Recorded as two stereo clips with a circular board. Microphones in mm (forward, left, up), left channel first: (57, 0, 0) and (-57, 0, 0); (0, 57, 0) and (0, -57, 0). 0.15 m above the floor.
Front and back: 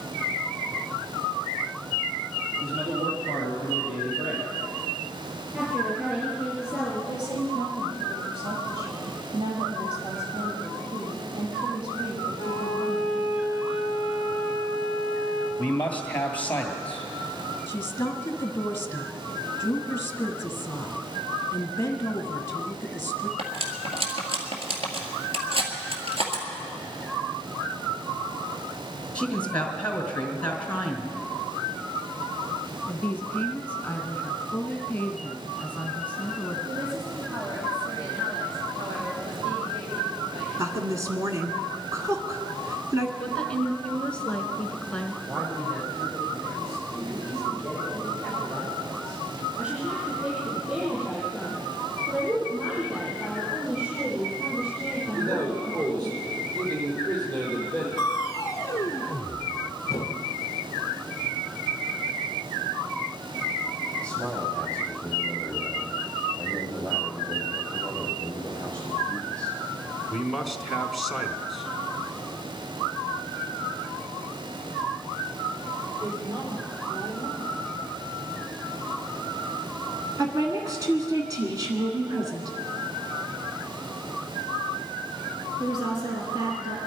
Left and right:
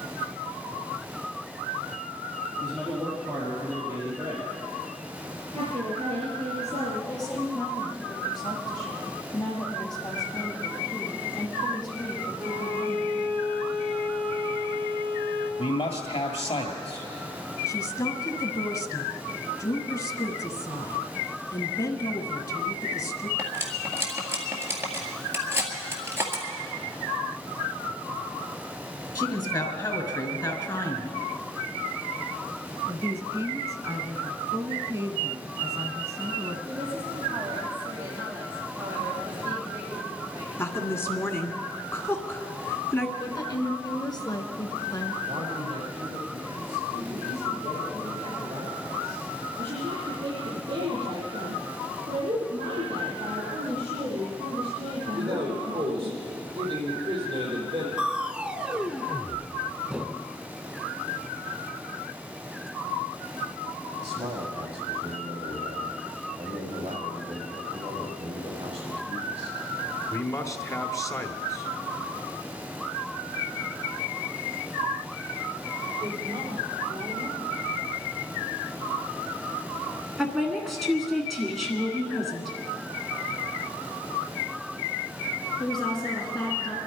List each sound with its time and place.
2.6 s a man speaking: 160° right, 4 m
5.5 s a woman speaking: 105° right, 4 m
7.1 s a woman speaking: 145° left, 6.5 m
12.4 s a violin: 145° right, 2.5 m
15.6 s a man speaking: 75° left, 2.5 m
17.7 s a woman speaking: 60° left, 1.6 m
23.4 s cutlery clinking: 160° right, 2.0 m
29.1 s a woman speaking: 70° left, 2.0 m
32.9 s a woman speaking: 60° right, 1.2 m
36.7 s a woman speaking: 155° right, 5 m
40.6 s a woman speaking: 140° left, 1.6 m
43.2 s a woman speaking: 75° left, 1.2 m
45.2 s a man speaking: 120° right, 7.5 m
49.6 s a woman speaking: 105° right, 7 m
55.1 s a man speaking: 135° right, 4.5 m
58.0 s crushing: 15° right, 0.5 m
64.0 s a man speaking: 120° right, 5.5 m
70.1 s a man speaking: 90° left, 1.1 m
76.0 s a woman speaking: 135° right, 4.5 m
80.2 s a woman speaking: straight behind, 1.7 m
85.6 s a woman speaking: 140° left, 6 m